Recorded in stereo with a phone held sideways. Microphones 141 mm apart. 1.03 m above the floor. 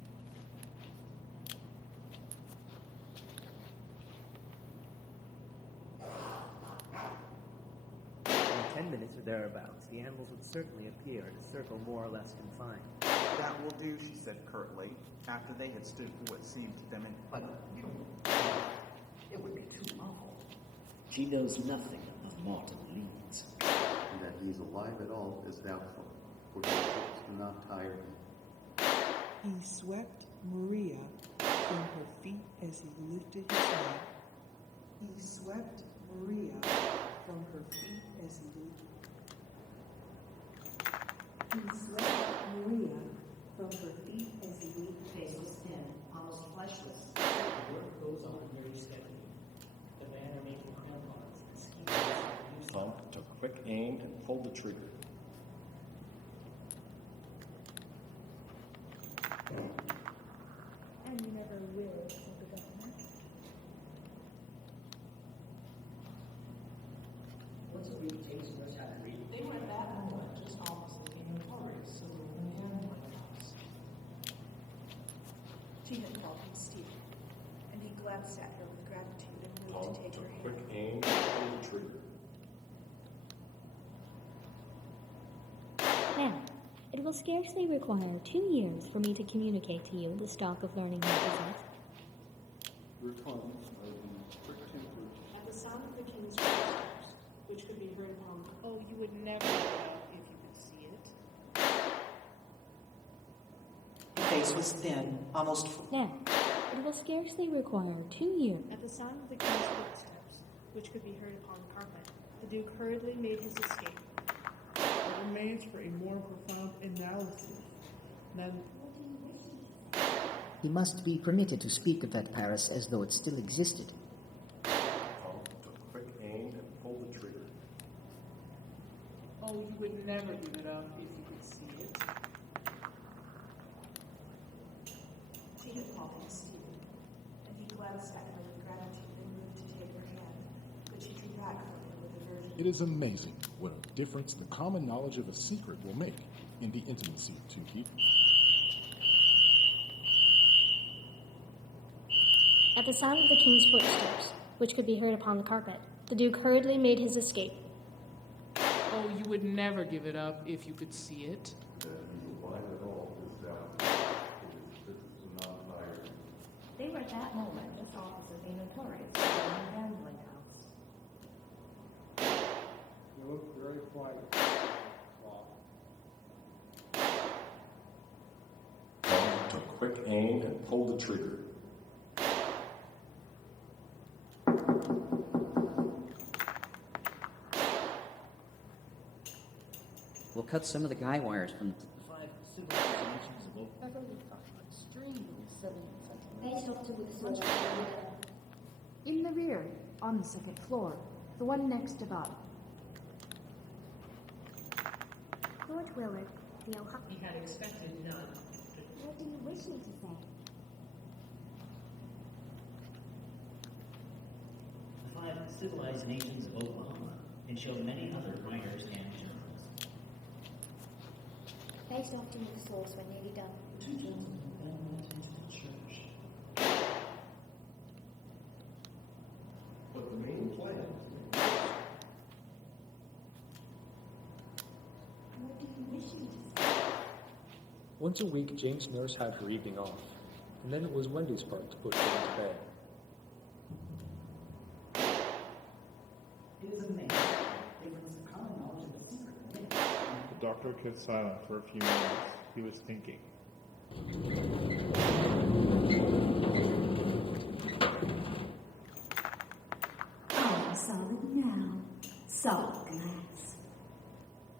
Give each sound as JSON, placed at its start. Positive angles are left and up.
{"t": 6.0, "sound": "writing", "side_deg": 75, "distance_m": 5.5}
{"t": 8.5, "sound": "a man speaking", "side_deg": -20, "distance_m": 0.6}
{"t": 13.3, "sound": "a woman speaking", "side_deg": -25, "distance_m": 1.2}
{"t": 17.3, "sound": "a man speaking", "side_deg": 20, "distance_m": 4.5}
{"t": 21.1, "sound": "a man speaking", "side_deg": -65, "distance_m": 1.4}
{"t": 24.1, "sound": "a man speaking", "side_deg": -30, "distance_m": 1.8}
{"t": 29.4, "sound": "a woman speaking", "side_deg": -55, "distance_m": 0.7}
{"t": 35.0, "sound": "a woman speaking", "side_deg": -25, "distance_m": 2.0}
{"t": 37.7, "sound": "a clink", "side_deg": 25, "distance_m": 6.0}
{"t": 41.5, "sound": "a woman speaking", "side_deg": 20, "distance_m": 2.5}
{"t": 45.0, "sound": "a man speaking", "side_deg": 30, "distance_m": 8.0}
{"t": 47.6, "sound": "a man speaking", "side_deg": 50, "distance_m": 4.5}
{"t": 52.7, "sound": "a man speaking", "side_deg": -60, "distance_m": 1.3}
{"t": 59.5, "sound": "a thud", "side_deg": 75, "distance_m": 2.0}
{"t": 61.0, "sound": "a woman speaking", "side_deg": 65, "distance_m": 1.0}
{"t": 67.7, "sound": "a man speaking", "side_deg": 75, "distance_m": 6.5}
{"t": 69.3, "sound": "a woman speaking", "side_deg": 40, "distance_m": 7.0}
{"t": 75.8, "sound": "a woman speaking", "side_deg": 80, "distance_m": 1.7}
{"t": 79.7, "sound": "a man speaking", "side_deg": 65, "distance_m": 2.5}
{"t": 86.2, "sound": "a woman speaking", "side_deg": -45, "distance_m": 0.5}
{"t": 93.0, "sound": "a man speaking", "side_deg": 50, "distance_m": 2.0}
{"t": 95.3, "sound": "a woman speaking", "side_deg": 55, "distance_m": 3.0}
{"t": 98.6, "sound": "a woman speaking", "side_deg": -60, "distance_m": 1.0}
{"t": 104.2, "sound": "a man speaking", "side_deg": 5, "distance_m": 2.0}
{"t": 105.9, "sound": "a woman speaking", "side_deg": -35, "distance_m": 0.6}
{"t": 108.7, "sound": "a woman speaking", "side_deg": 55, "distance_m": 1.0}
{"t": 115.1, "sound": "a woman speaking", "side_deg": 65, "distance_m": 1.2}
{"t": 118.7, "sound": "a woman speaking", "side_deg": 70, "distance_m": 4.5}
{"t": 120.6, "sound": "a man speaking", "side_deg": 30, "distance_m": 0.6}
{"t": 125.2, "sound": "a man speaking", "side_deg": -15, "distance_m": 2.0}
{"t": 129.4, "sound": "a woman speaking", "side_deg": -20, "distance_m": 1.9}
{"t": 135.6, "sound": "a woman speaking", "side_deg": 45, "distance_m": 6.5}
{"t": 142.6, "sound": "a man speaking", "side_deg": 40, "distance_m": 0.5}
{"t": 148.0, "sound": "a fire alarm", "side_deg": -45, "distance_m": 3.5}
{"t": 152.8, "sound": "a woman speaking", "side_deg": -35, "distance_m": 0.6}
{"t": 158.9, "sound": "a woman speaking", "side_deg": -5, "distance_m": 0.7}
{"t": 161.7, "sound": "a man speaking", "side_deg": 25, "distance_m": 4.0}
{"t": 166.8, "sound": "a woman speaking", "side_deg": 15, "distance_m": 1.7}
{"t": 173.2, "sound": "a man speaking", "side_deg": 45, "distance_m": 1.8}
{"t": 179.1, "sound": "a man speaking", "side_deg": 35, "distance_m": 2.5}
{"t": 184.5, "sound": "knocking", "side_deg": 30, "distance_m": 1.2}
{"t": 190.3, "sound": "a man speaking", "side_deg": 0, "distance_m": 0.6}
{"t": 192.0, "sound": "a man speaking", "side_deg": 35, "distance_m": 1.3}
{"t": 193.8, "sound": "a woman speaking", "side_deg": -30, "distance_m": 1.1}
{"t": 196.4, "sound": "a woman speaking", "side_deg": 75, "distance_m": 6.5}
{"t": 199.1, "sound": "a woman speaking", "side_deg": 25, "distance_m": 0.7}
{"t": 205.7, "sound": "a woman speaking", "side_deg": 20, "distance_m": 0.8}
{"t": 207.1, "sound": "a woman speaking", "side_deg": 85, "distance_m": 4.0}
{"t": 209.0, "sound": "a woman speaking", "side_deg": 20, "distance_m": 0.9}
{"t": 215.0, "sound": "a man speaking", "side_deg": 60, "distance_m": 5.5}
{"t": 221.9, "sound": "a woman speaking", "side_deg": 70, "distance_m": 1.4}
{"t": 223.7, "sound": "a woman speaking", "side_deg": 65, "distance_m": 5.5}
{"t": 229.9, "sound": "a man speaking", "side_deg": 60, "distance_m": 5.0}
{"t": 235.3, "sound": "a woman speaking", "side_deg": 55, "distance_m": 3.0}
{"t": 238.0, "sound": "a man speaking", "side_deg": -40, "distance_m": 0.8}
{"t": 243.7, "sound": "a thud", "side_deg": -40, "distance_m": 1.9}
{"t": 246.6, "sound": "a man speaking", "side_deg": 10, "distance_m": 5.0}
{"t": 250.3, "sound": "a man speaking", "side_deg": -55, "distance_m": 0.6}
{"t": 253.9, "sound": "a sliding door", "side_deg": 40, "distance_m": 0.6}
{"t": 260.4, "sound": "a woman speaking", "side_deg": 15, "distance_m": 2.5}